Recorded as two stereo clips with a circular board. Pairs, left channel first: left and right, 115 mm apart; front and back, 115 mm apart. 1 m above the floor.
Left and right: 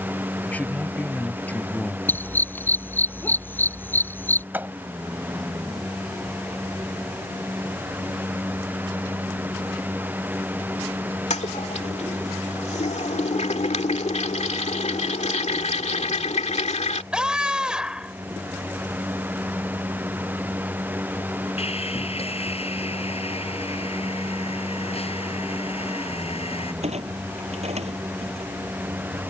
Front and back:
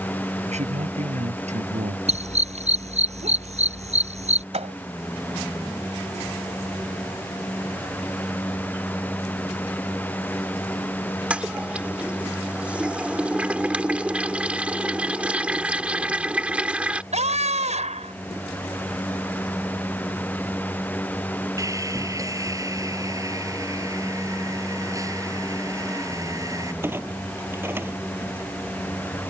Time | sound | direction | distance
0.5 | a man speaking | 170° left | ?
2.1 | a dog barking | 165° left | ?
4.5 | a thud | 160° right | ?
11.3 | a toilet flushing | 100° left | ?
17.1 | a scream | 170° right | ?
21.6 | sawing | 120° left | ?
26.8 | a clunk | 110° right | ?